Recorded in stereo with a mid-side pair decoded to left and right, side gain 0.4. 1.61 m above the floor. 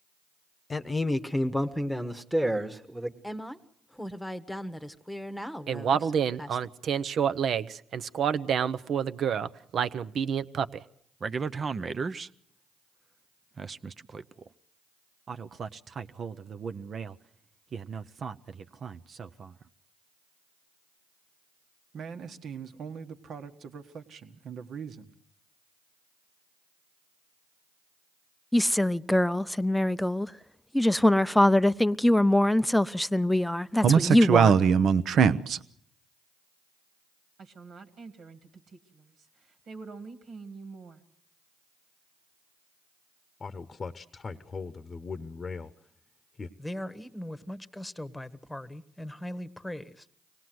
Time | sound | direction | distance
0.7 | a man speaking | 35° left | 0.9 m
3.2 | a woman speaking | 5° left | 1.2 m
5.7 | a man speaking | 60° right | 0.8 m
11.2 | a man speaking | 40° right | 0.7 m
15.3 | a man speaking | 50° right | 0.7 m
21.9 | a man speaking | 65° right | 1.6 m
28.5 | a woman speaking | 5° left | 0.5 m
33.8 | a man speaking | 65° right | 0.9 m
37.4 | a woman speaking | 65° right | 2 m
43.4 | a man speaking | 40° left | 0.9 m
46.6 | a man speaking | 10° left | 1.2 m